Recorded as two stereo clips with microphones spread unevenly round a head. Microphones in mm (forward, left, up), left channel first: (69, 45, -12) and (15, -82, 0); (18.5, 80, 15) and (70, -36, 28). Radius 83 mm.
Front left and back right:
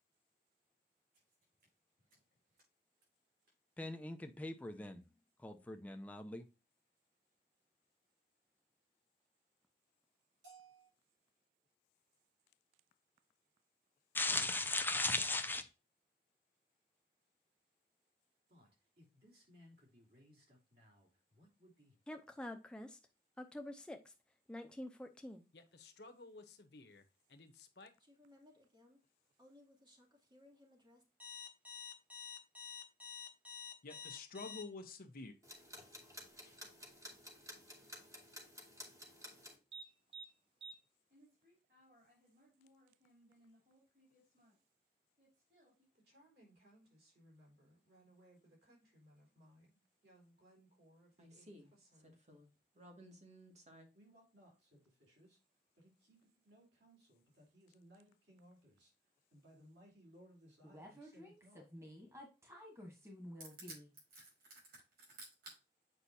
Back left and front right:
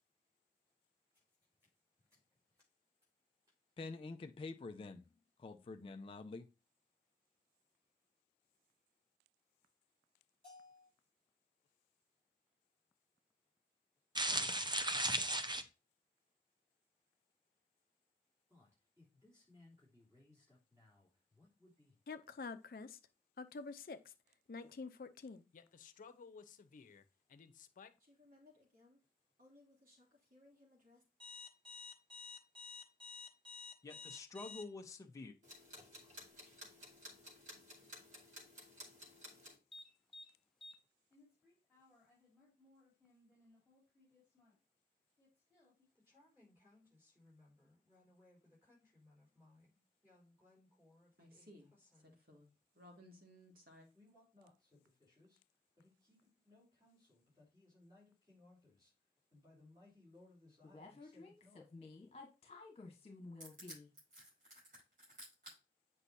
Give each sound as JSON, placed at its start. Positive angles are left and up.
{"t": 1.1, "sound": "footsteps", "azimuth_deg": -145, "distance_m": 4.5}
{"t": 3.8, "sound": "a man speaking", "azimuth_deg": 150, "distance_m": 0.6}
{"t": 10.4, "sound": "a bell", "azimuth_deg": -130, "distance_m": 4.5}
{"t": 14.2, "sound": "crumpling", "azimuth_deg": -10, "distance_m": 0.8}
{"t": 18.5, "sound": "a man speaking", "azimuth_deg": -140, "distance_m": 3.0}
{"t": 22.1, "sound": "a woman speaking", "azimuth_deg": 155, "distance_m": 0.6}
{"t": 25.5, "sound": "a man speaking", "azimuth_deg": 95, "distance_m": 1.0}
{"t": 28.0, "sound": "a woman speaking", "azimuth_deg": -55, "distance_m": 3.0}
{"t": 31.2, "sound": "an alarm clock", "azimuth_deg": -40, "distance_m": 1.6}
{"t": 33.8, "sound": "a man speaking", "azimuth_deg": 50, "distance_m": 1.0}
{"t": 35.4, "sound": "ticking", "azimuth_deg": -45, "distance_m": 2.5}
{"t": 39.7, "sound": "an alarm", "azimuth_deg": -165, "distance_m": 1.0}
{"t": 41.1, "sound": "a woman speaking", "azimuth_deg": -150, "distance_m": 3.5}
{"t": 46.0, "sound": "a woman speaking", "azimuth_deg": -140, "distance_m": 4.0}
{"t": 51.2, "sound": "a woman speaking", "azimuth_deg": -75, "distance_m": 2.0}
{"t": 53.9, "sound": "a man speaking", "azimuth_deg": -135, "distance_m": 4.0}
{"t": 60.6, "sound": "a woman speaking", "azimuth_deg": 170, "distance_m": 1.3}
{"t": 63.4, "sound": "crushing", "azimuth_deg": -110, "distance_m": 5.5}